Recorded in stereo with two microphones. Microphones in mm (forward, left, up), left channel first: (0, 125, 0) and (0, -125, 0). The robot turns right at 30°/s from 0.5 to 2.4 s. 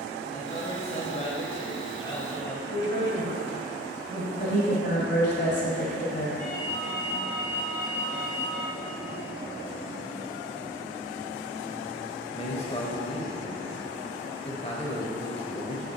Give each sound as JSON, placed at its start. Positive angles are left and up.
{"t": 0.3, "sound": "a man speaking", "azimuth_deg": 110, "distance_m": 1.8}
{"t": 2.7, "sound": "a woman speaking", "side_deg": -45, "distance_m": 1.3}
{"t": 4.4, "sound": "a woman speaking", "side_deg": 45, "distance_m": 1.5}
{"t": 6.4, "sound": "a ringtone", "side_deg": -60, "distance_m": 1.9}
{"t": 12.3, "sound": "a man speaking", "side_deg": 25, "distance_m": 0.9}